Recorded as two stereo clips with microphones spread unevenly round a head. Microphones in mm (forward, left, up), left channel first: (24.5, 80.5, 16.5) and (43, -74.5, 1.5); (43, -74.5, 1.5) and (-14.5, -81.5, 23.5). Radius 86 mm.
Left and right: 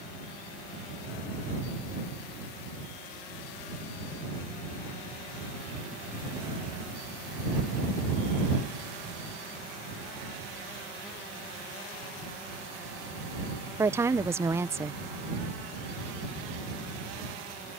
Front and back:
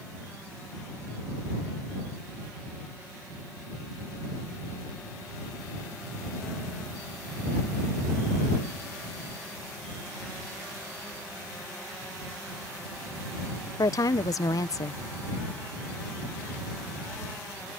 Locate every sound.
13.8 s a woman speaking: 10° right